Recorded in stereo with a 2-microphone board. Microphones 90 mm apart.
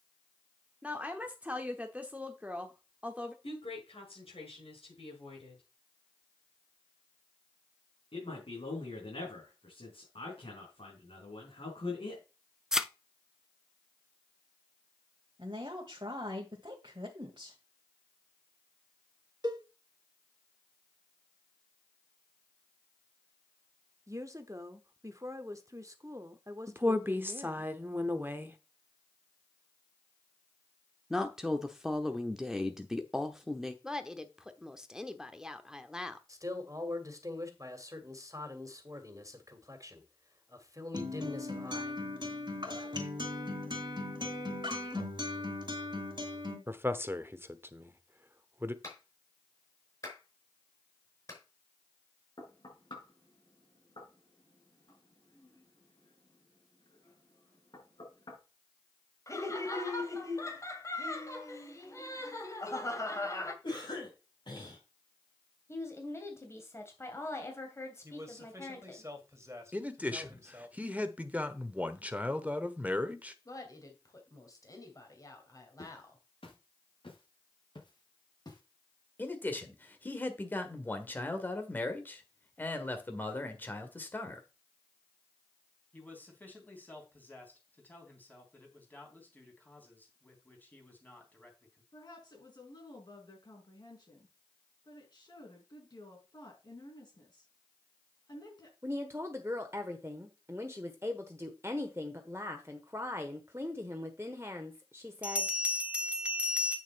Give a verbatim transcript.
Now, I must tell you that this little girl, although too great concentration is to be avoided. It might be lonelier than ever, for since I cannot find another one, how could it? And they all tried, but they couldn't. Years ago, before I was through school, I was... The poor beast sighed and went away. Not till the following day did the awful naked... But it'd put most anybody out, I allow. Still, all were distinguished by a certain sodden swarthiness of complexion, a filmy dimness of eye. Professor, he said to me, would it... He was admitted to be such by all I ever heard speak of my parentage. He was sufficiently self-possessed. In addition, he had begotten one child out of marriage. But it'd put most anybody out, I allow. In addition, he had begotten one child out of marriage, and left the mother and child to starve. He was sufficiently self-possessed to tell himself that it was doubtless due to causes with which he was not directly concerned. Perhaps it was a little above their comprehension, but it showed a good deal of thought and earnestness. I meant to... When he had told the girl everything, and when she was able to do anything but laugh and cry and cling to him with thin hands, she said,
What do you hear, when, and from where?
0.8 s a woman speaking: 15° right (ahead or behind), 1.1 m
3.4 s a woman speaking: 80° left, 7 m
8.1 s a man speaking: 70° left (ahead or behind), 4.5 m
12.7 s a thud: 10° right (ahead or behind), 0.5 m
15.4 s a woman speaking: 55° right (ahead or behind), 1.9 m
19.4 s a cowbell: 45° right (ahead or behind), 1.0 m
24.1 s a woman speaking: 30° right (ahead or behind), 0.8 m
26.7 s a woman speaking: 20° right (ahead or behind), 0.9 m
31.1 s a woman speaking: 5° right (ahead or behind), 0.9 m
33.8 s a woman speaking: 10° right (ahead or behind), 1.0 m
36.3 s a man speaking: 35° right (ahead or behind), 1.9 m
40.9 s a guitar: 55° right (ahead or behind), 3 m
46.7 s a man speaking: 25° right (ahead or behind), 0.9 m
48.8 s a clap: 35° left (ahead or behind), 5 m
52.4 s knocking: 55° left (ahead or behind), 6 m
59.3 s laughter: 35° left (ahead or behind), 2 m
63.6 s a cough: 60° left (ahead or behind), 3 m
65.7 s a woman speaking: 25° left (ahead or behind), 3 m
68.0 s a man speaking: 35° right (ahead or behind), 2.5 m
69.7 s a man speaking: 15° right (ahead or behind), 1.1 m
73.5 s a woman speaking: 40° left (ahead or behind), 3 m
75.8 s footsteps: 80° left, 4 m; by 78.6 s 40° left (ahead or behind), 5 m
79.2 s a man speaking: 20° left (ahead or behind), 1.8 m
85.9 s a man speaking: 20° left (ahead or behind), 3.5 m
91.9 s a woman speaking: 45° left (ahead or behind), 5 m
98.8 s a woman speaking: 25° right (ahead or behind), 1.2 m
105.2 s a bell: 15° right (ahead or behind), 1.8 m